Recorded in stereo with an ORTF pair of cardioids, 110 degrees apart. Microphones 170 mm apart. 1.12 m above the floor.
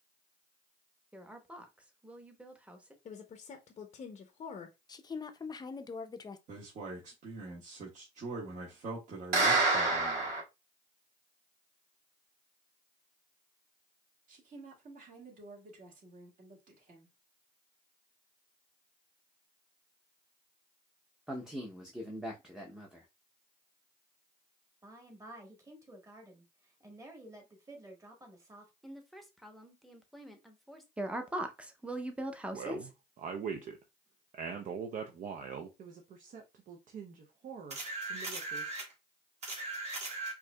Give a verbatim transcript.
Here are blocks. Will you build houses? There was a perceptible tinge of horror. She came out from behind the door of the dress. That is why I experienced such joy when I felt that I loved that. She came out from behind the door of the dressing room and looked at him. Fantine was given back to that mother. By and by he came to a garden, and there he let the fiddler drop on the soft... In the first problem, the employment of forced... Here are blocks. Will you build houses? Well, I waited, and all that while... There was a perceptible tinge of horror in the workers.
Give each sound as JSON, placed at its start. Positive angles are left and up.
{"t": 1.1, "sound": "a woman speaking", "azimuth_deg": -5, "distance_m": 0.9}
{"t": 3.0, "sound": "a woman speaking", "azimuth_deg": 40, "distance_m": 0.6}
{"t": 4.9, "sound": "a woman speaking", "azimuth_deg": 25, "distance_m": 0.6}
{"t": 6.5, "sound": "a man speaking", "azimuth_deg": -50, "distance_m": 1.2}
{"t": 9.3, "sound": "a clap", "azimuth_deg": -65, "distance_m": 2.5}
{"t": 14.3, "sound": "a woman speaking", "azimuth_deg": -50, "distance_m": 1.8}
{"t": 21.3, "sound": "a man speaking", "azimuth_deg": -5, "distance_m": 0.7}
{"t": 24.8, "sound": "a woman speaking", "azimuth_deg": -20, "distance_m": 1.4}
{"t": 28.8, "sound": "a woman speaking", "azimuth_deg": 0, "distance_m": 0.8}
{"t": 31.0, "sound": "a woman speaking", "azimuth_deg": -5, "distance_m": 0.6}
{"t": 32.5, "sound": "a man speaking", "azimuth_deg": -55, "distance_m": 0.5}
{"t": 35.8, "sound": "a woman speaking", "azimuth_deg": -50, "distance_m": 0.7}
{"t": 37.7, "sound": "a camera shutter", "azimuth_deg": -40, "distance_m": 1.7}